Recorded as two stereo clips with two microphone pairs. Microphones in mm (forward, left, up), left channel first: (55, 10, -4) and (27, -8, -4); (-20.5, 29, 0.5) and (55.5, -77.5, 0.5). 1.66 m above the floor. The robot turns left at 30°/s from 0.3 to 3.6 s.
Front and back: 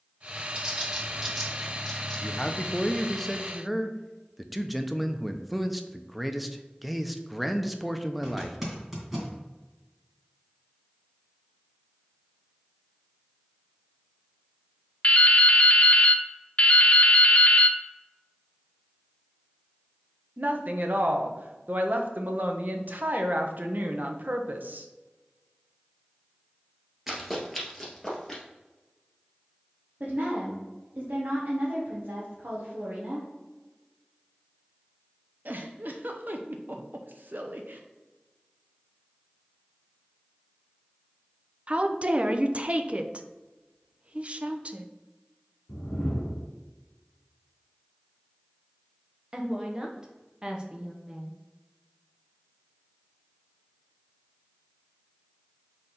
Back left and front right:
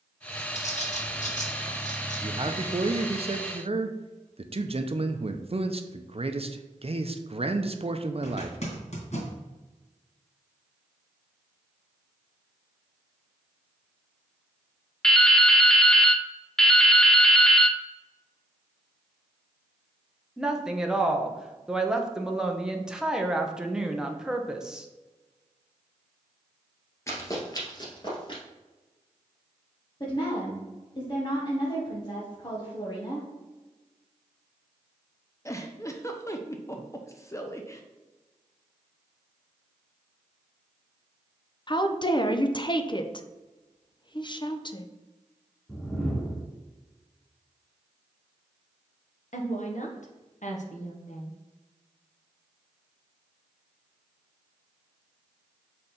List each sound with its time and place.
0.6 s a bird: 155° left, 1.7 m; by 2.6 s 95° left, 1.7 m
2.2 s a man speaking: 20° right, 0.6 m; by 8.6 s 60° right, 0.6 m
8.2 s a zipper: 130° left, 2.5 m
15.0 s dripping: 35° left, 0.5 m
20.4 s a woman speaking: 135° right, 0.8 m
27.1 s running footsteps: 145° left, 1.7 m; by 28.4 s 100° left, 2 m
30.0 s a woman speaking: straight behind, 1.4 m
35.5 s a giggle: 165° right, 0.7 m
41.7 s a woman speaking: 170° left, 0.5 m
45.7 s a whoosh: 45° left, 2.5 m
49.3 s a woman speaking: 140° left, 1.1 m